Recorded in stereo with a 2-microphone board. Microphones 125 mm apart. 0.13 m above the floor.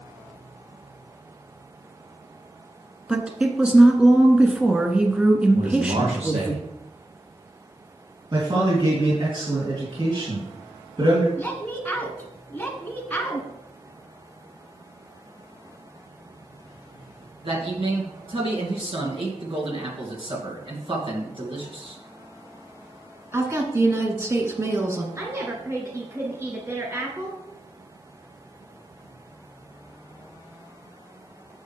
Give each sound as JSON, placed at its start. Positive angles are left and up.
{"t": 3.1, "sound": "a woman speaking", "side_deg": -10, "distance_m": 1.3}
{"t": 5.5, "sound": "a man speaking", "side_deg": -65, "distance_m": 3.5}
{"t": 8.3, "sound": "a man speaking", "side_deg": -40, "distance_m": 3.5}
{"t": 11.4, "sound": "a woman speaking", "side_deg": 15, "distance_m": 1.4}
{"t": 17.4, "sound": "a man speaking", "side_deg": -45, "distance_m": 2.0}
{"t": 23.3, "sound": "a woman speaking", "side_deg": -20, "distance_m": 1.3}
{"t": 25.2, "sound": "a woman speaking", "side_deg": -20, "distance_m": 1.5}